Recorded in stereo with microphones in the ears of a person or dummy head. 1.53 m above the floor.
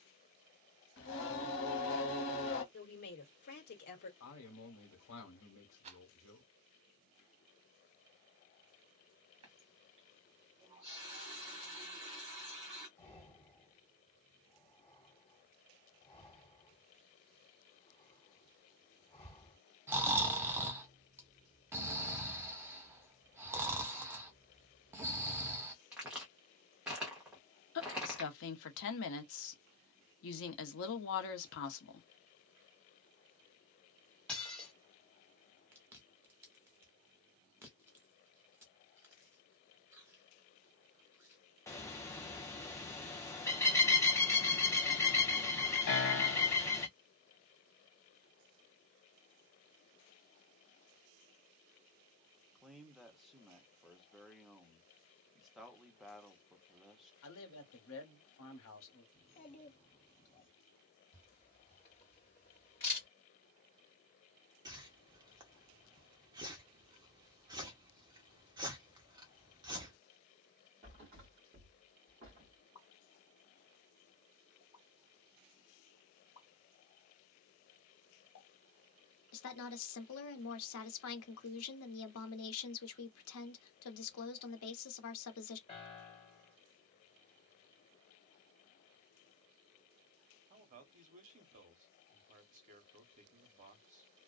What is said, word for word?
Though he made a frantic effort. I am only the clown who makes the old joke. Cook stuffing for ten minutes using as little water as possible. Claimed at sumac for his very own, and stoutly battled for possession. I live at the Red Farmhouse. I do. Is that not a simpler and more satisfying conclusion than the abominations which we pretend to have disclosed on the basis of our supposition? How about these wishing pills? Inquired the Scarecrow, taking the box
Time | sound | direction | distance
1.0 | singing | 60° left (ahead or behind) | 1.0 m
2.7 | a woman speaking | 60° left (ahead or behind) | 1.1 m
4.2 | a man speaking | 80° left | 1.2 m
5.8 | a rattle | 35° right (ahead or behind) | 0.6 m
9.4 | a running tap | 30° right (ahead or behind) | 1.3 m
13.0 | breathing | 15° left (ahead or behind) | 1.9 m
19.9 | snoring | 15° right (ahead or behind) | 0.8 m
25.9 | a crack | centre (ahead or behind) | 0.9 m
27.8 | a woman speaking | 65° left (ahead or behind) | 0.8 m
34.3 | dishes clattering | 10° left (ahead or behind) | 0.6 m
35.7 | chewing | 15° right (ahead or behind) | 1.0 m
41.7 | a bird | 20° left (ahead or behind) | 0.6 m
45.9 | a piano | 70° left (ahead or behind) | 1.2 m
52.5 | a man speaking | centre (ahead or behind) | 0.8 m
57.2 | a man speaking | 70° left (ahead or behind) | 1.1 m
59.1 | a child speaking | 40° left (ahead or behind) | 1.0 m
61.1 | a camera shutter | 15° left (ahead or behind) | 1.5 m
64.7 | a whoosh | 15° right (ahead or behind) | 0.8 m
70.8 | a thud | 25° right (ahead or behind) | 1.3 m
72.8 | a pop | 80° left | 1.2 m
79.3 | a woman speaking | 80° left | 0.9 m
85.7 | a piano | 30° left (ahead or behind) | 1.3 m
90.5 | a man speaking | 40° right (ahead or behind) | 0.9 m